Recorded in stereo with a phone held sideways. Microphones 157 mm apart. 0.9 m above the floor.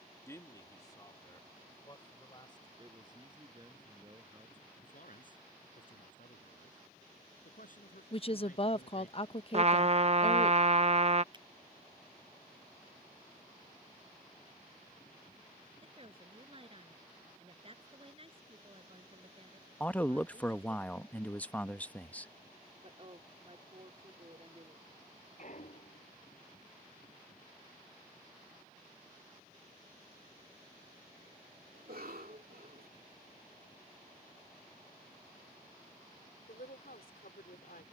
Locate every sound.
0.3 s a man speaking: 15° left (ahead or behind); by 2.7 s 30° left (ahead or behind)
2.8 s a man speaking: 30° right (ahead or behind)
4.8 s a man speaking: 60° left (ahead or behind)
8.1 s a woman speaking: 40° left (ahead or behind)
9.5 s a trumpet: 45° right (ahead or behind)
11.3 s a finger snap: 30° right (ahead or behind)
15.8 s a woman speaking: 35° right (ahead or behind)
19.8 s a man speaking: 10° left (ahead or behind)
22.8 s a woman speaking: 40° right (ahead or behind)
25.4 s a clunk: 50° left (ahead or behind)
31.8 s a cough: 75° right (ahead or behind)
36.5 s a woman speaking: 70° left (ahead or behind)